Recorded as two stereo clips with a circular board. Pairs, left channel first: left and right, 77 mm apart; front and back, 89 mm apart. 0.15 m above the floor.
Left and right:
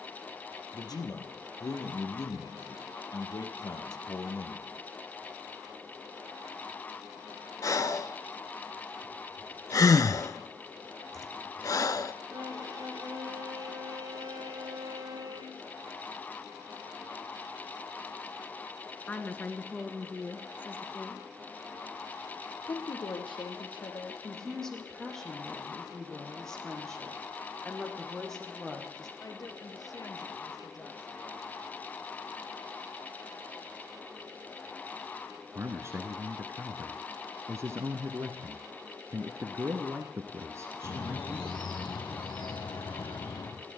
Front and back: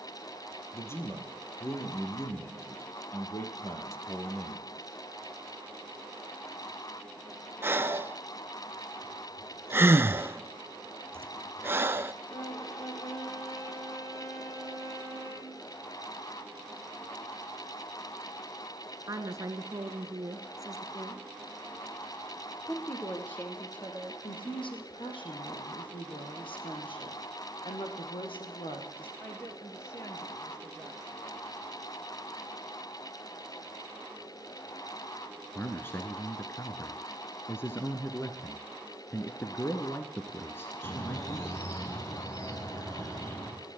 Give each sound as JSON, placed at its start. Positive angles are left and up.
{"t": 0.7, "sound": "a man speaking", "azimuth_deg": 60, "distance_m": 4.5}
{"t": 7.6, "sound": "breathing", "azimuth_deg": 120, "distance_m": 0.7}
{"t": 12.3, "sound": "a violin", "azimuth_deg": -50, "distance_m": 4.5}
{"t": 19.1, "sound": "a woman speaking", "azimuth_deg": 150, "distance_m": 1.7}
{"t": 22.6, "sound": "a woman speaking", "azimuth_deg": 70, "distance_m": 4.5}
{"t": 24.2, "sound": "a woman speaking", "azimuth_deg": 5, "distance_m": 5.5}
{"t": 29.2, "sound": "a woman speaking", "azimuth_deg": 55, "distance_m": 3.5}
{"t": 35.5, "sound": "a man speaking", "azimuth_deg": -50, "distance_m": 1.7}
{"t": 40.8, "sound": "a bird", "azimuth_deg": 60, "distance_m": 5.0}